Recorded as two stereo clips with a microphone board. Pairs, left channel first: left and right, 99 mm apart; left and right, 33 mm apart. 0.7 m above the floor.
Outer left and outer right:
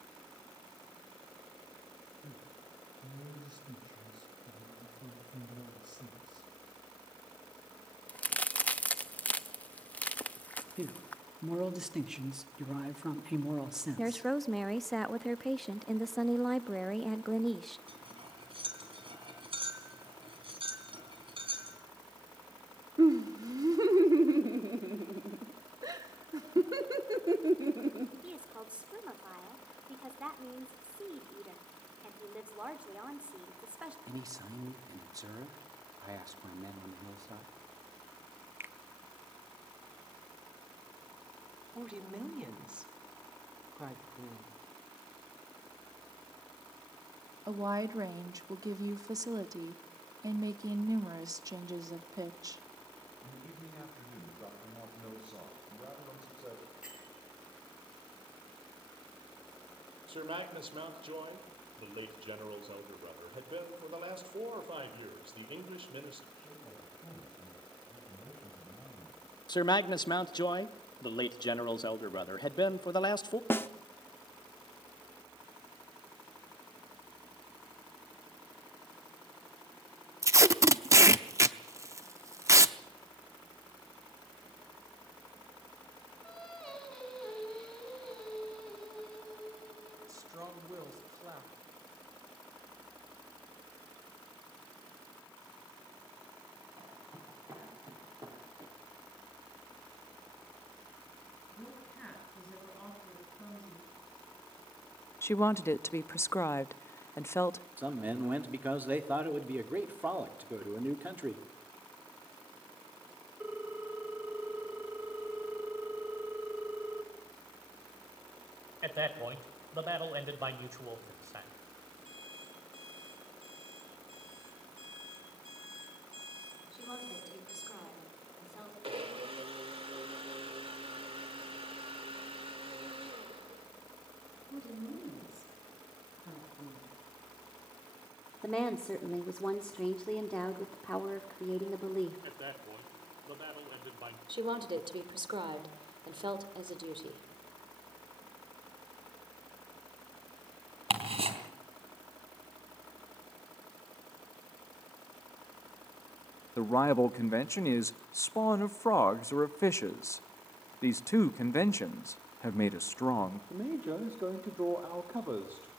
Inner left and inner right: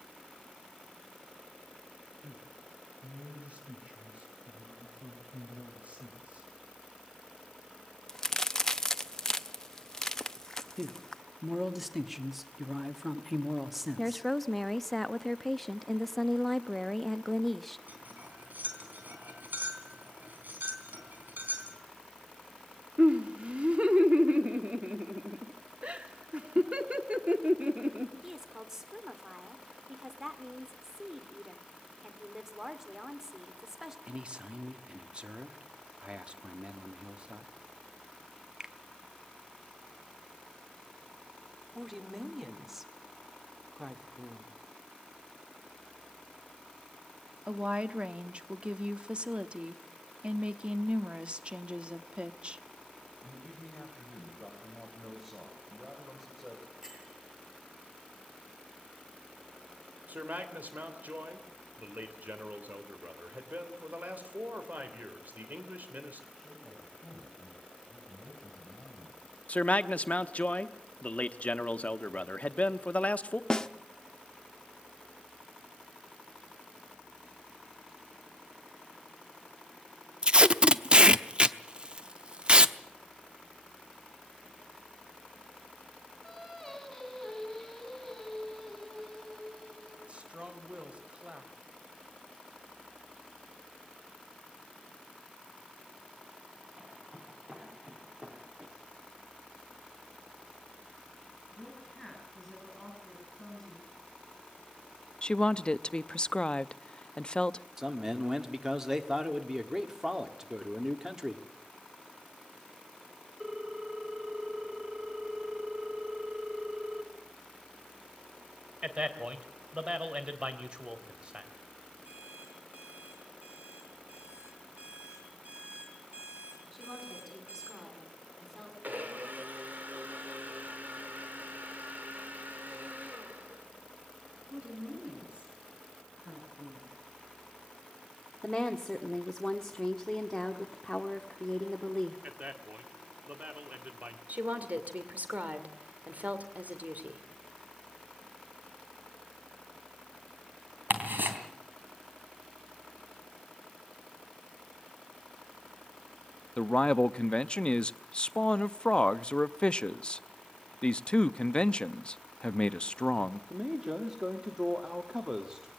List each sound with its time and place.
2.2 s a man speaking: 45° right (ahead or behind), 6.5 m
8.1 s a crack: 15° left (ahead or behind), 0.8 m
10.8 s a man speaking: 5° right (ahead or behind), 1.3 m
14.0 s a woman speaking: centre (ahead or behind), 0.7 m
17.9 s cutlery clinking: 65° right (ahead or behind), 3.5 m
23.0 s laughter: 40° right (ahead or behind), 1.8 m
28.2 s a woman speaking: 10° right (ahead or behind), 1.9 m
34.1 s a man speaking: 35° right (ahead or behind), 1.4 m
38.6 s a finger snap: 25° right (ahead or behind), 0.6 m
41.8 s a woman speaking: 10° right (ahead or behind), 1.8 m
47.5 s a woman speaking: 35° right (ahead or behind), 1.2 m
53.2 s a man speaking: 15° right (ahead or behind), 3.5 m
56.8 s a bell: 10° right (ahead or behind), 8 m
60.1 s a man speaking: 65° right (ahead or behind), 3.5 m
66.3 s a man speaking: 10° left (ahead or behind), 5 m
69.5 s a man speaking: 45° left (ahead or behind), 1.0 m
73.5 s a snare drum: 25° left (ahead or behind), 1.0 m
80.2 s tape being pulled: 30° right (ahead or behind), 0.7 m
86.2 s singing: 5° left (ahead or behind), 3.5 m
90.1 s a woman speaking: 35° right (ahead or behind), 3 m
96.8 s footsteps: 35° right (ahead or behind), 8 m
101.5 s a woman speaking: 5° left (ahead or behind), 8 m
105.2 s a woman speaking: 25° left (ahead or behind), 0.5 m
107.8 s a man speaking: 20° right (ahead or behind), 1.8 m
113.4 s a ringtone: 15° right (ahead or behind), 2 m
118.8 s a man speaking: 30° right (ahead or behind), 2.5 m
122.0 s an alarm clock: 60° right (ahead or behind), 6.5 m
126.7 s a woman speaking: 5° right (ahead or behind), 7.5 m
128.8 s a blender: 70° right (ahead or behind), 2.5 m
134.5 s a woman speaking: 35° right (ahead or behind), 8.5 m
138.4 s a woman speaking: 10° left (ahead or behind), 1.3 m
142.2 s a man speaking: 50° right (ahead or behind), 1.8 m
144.3 s a woman speaking: 55° right (ahead or behind), 2 m
150.9 s ticking: 85° right, 3 m
156.6 s a man speaking: 30° left (ahead or behind), 0.5 m
163.5 s a man speaking: 20° right (ahead or behind), 1.4 m